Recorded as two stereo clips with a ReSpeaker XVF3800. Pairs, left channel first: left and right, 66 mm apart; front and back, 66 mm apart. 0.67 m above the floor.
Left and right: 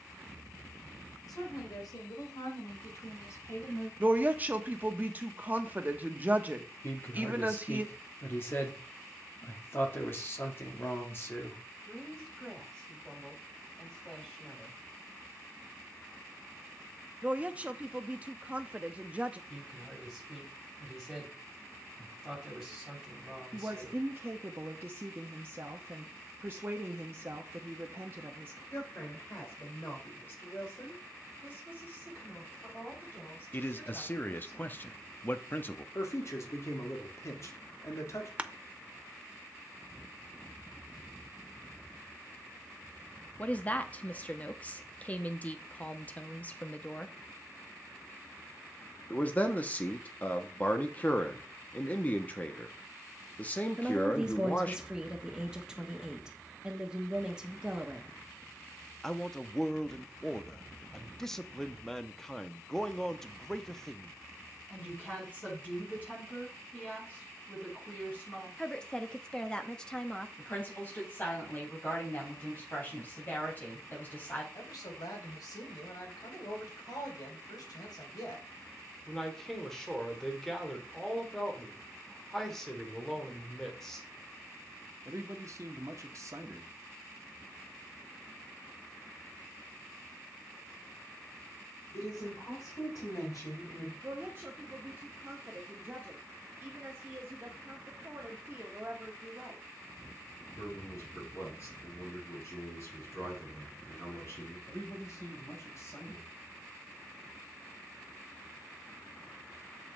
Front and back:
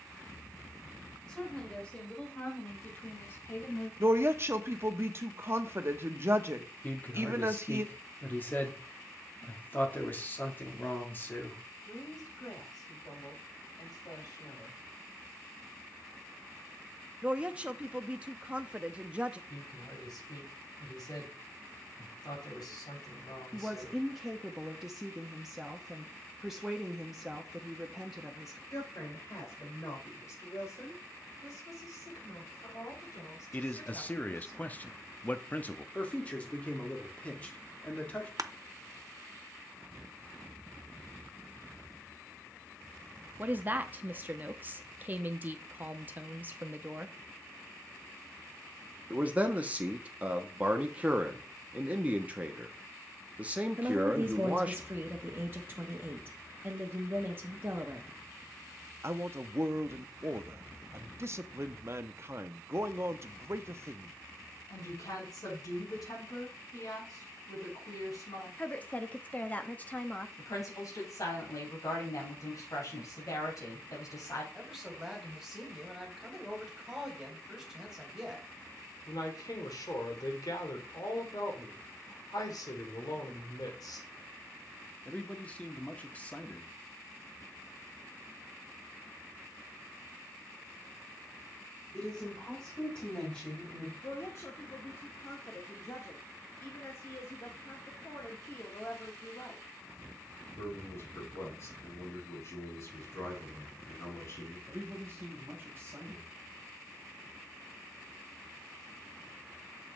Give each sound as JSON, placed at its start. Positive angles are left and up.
{"t": 1.3, "sound": "a woman speaking", "azimuth_deg": 80, "distance_m": 2.5}
{"t": 4.0, "sound": "a woman speaking", "azimuth_deg": -140, "distance_m": 0.8}
{"t": 6.8, "sound": "a man speaking", "azimuth_deg": 50, "distance_m": 1.7}
{"t": 11.9, "sound": "a woman speaking", "azimuth_deg": 10, "distance_m": 4.0}
{"t": 17.2, "sound": "a woman speaking", "azimuth_deg": -130, "distance_m": 0.5}
{"t": 19.5, "sound": "a man speaking", "azimuth_deg": 0, "distance_m": 4.0}
{"t": 23.5, "sound": "a woman speaking", "azimuth_deg": -100, "distance_m": 0.8}
{"t": 28.7, "sound": "a woman speaking", "azimuth_deg": 40, "distance_m": 3.0}
{"t": 31.4, "sound": "a woman speaking", "azimuth_deg": 35, "distance_m": 6.0}
{"t": 33.5, "sound": "a man speaking", "azimuth_deg": 50, "distance_m": 0.7}
{"t": 36.0, "sound": "a man speaking", "azimuth_deg": 65, "distance_m": 1.7}
{"t": 38.4, "sound": "crushing", "azimuth_deg": -155, "distance_m": 0.5}
{"t": 43.4, "sound": "a woman speaking", "azimuth_deg": 140, "distance_m": 0.7}
{"t": 49.1, "sound": "a man speaking", "azimuth_deg": 130, "distance_m": 0.9}
{"t": 53.8, "sound": "a woman speaking", "azimuth_deg": -160, "distance_m": 1.0}
{"t": 59.0, "sound": "a man speaking", "azimuth_deg": 170, "distance_m": 0.6}
{"t": 64.7, "sound": "a woman speaking", "azimuth_deg": 25, "distance_m": 5.5}
{"t": 68.6, "sound": "a woman speaking", "azimuth_deg": 30, "distance_m": 0.8}
{"t": 70.4, "sound": "a woman speaking", "azimuth_deg": 30, "distance_m": 3.5}
{"t": 74.5, "sound": "a man speaking", "azimuth_deg": 100, "distance_m": 3.0}
{"t": 79.1, "sound": "a man speaking", "azimuth_deg": 10, "distance_m": 1.9}
{"t": 85.0, "sound": "a man speaking", "azimuth_deg": -65, "distance_m": 1.3}
{"t": 91.9, "sound": "a woman speaking", "azimuth_deg": 75, "distance_m": 3.0}
{"t": 94.0, "sound": "a woman speaking", "azimuth_deg": -35, "distance_m": 1.6}
{"t": 100.6, "sound": "a man speaking", "azimuth_deg": 45, "distance_m": 6.5}
{"t": 104.7, "sound": "a man speaking", "azimuth_deg": 130, "distance_m": 2.5}